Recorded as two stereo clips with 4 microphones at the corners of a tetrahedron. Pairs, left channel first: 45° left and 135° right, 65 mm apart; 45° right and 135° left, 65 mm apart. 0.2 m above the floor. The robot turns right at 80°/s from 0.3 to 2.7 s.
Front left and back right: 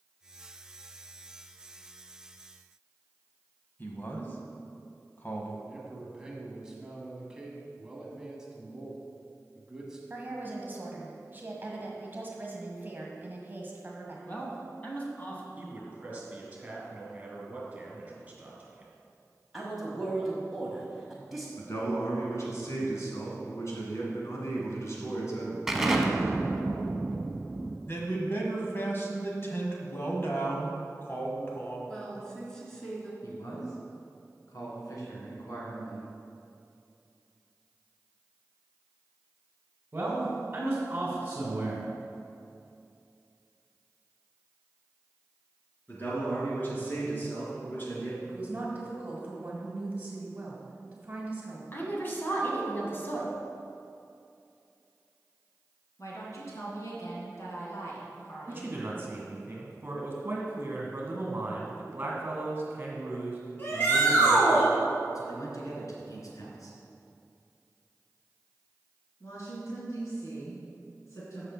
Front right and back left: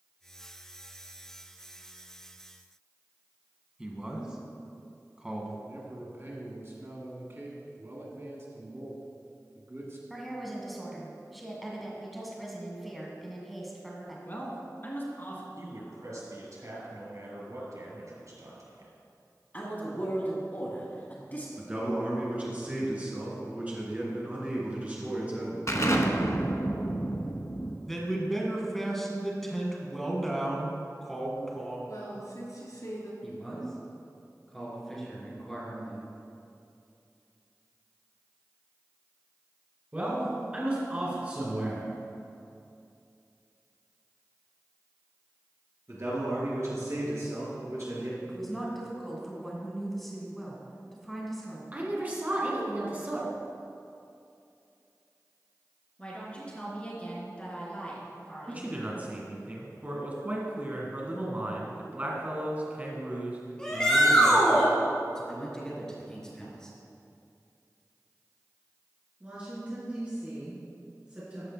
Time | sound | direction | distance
3.8 | a man speaking | 70° left | 1.4 m
5.7 | a man speaking | 150° left | 1.6 m
10.1 | a woman speaking | 135° right | 1.5 m
14.2 | a man speaking | 10° right | 1.9 m
15.6 | a man speaking | 160° left | 2.5 m
19.5 | a man speaking | 50° right | 1.4 m
21.6 | a man speaking | 70° left | 2.5 m
25.7 | an explosion | 55° right | 0.8 m
27.9 | a man speaking | 40° left | 1.6 m
31.9 | a woman speaking | 35° right | 2.5 m
33.2 | a man speaking | 40° left | 3 m
39.9 | a man speaking | 175° right | 1.5 m
45.9 | a man speaking | 100° left | 3.5 m
48.2 | a woman speaking | 135° right | 1.6 m
51.7 | a woman speaking | 80° left | 1.7 m
56.0 | a woman speaking | 25° left | 2.5 m
58.5 | a man speaking | 175° right | 1.9 m
63.6 | a shout | 25° left | 1.7 m
65.2 | a man speaking | 35° left | 2.5 m
69.2 | a woman speaking | 70° left | 2.5 m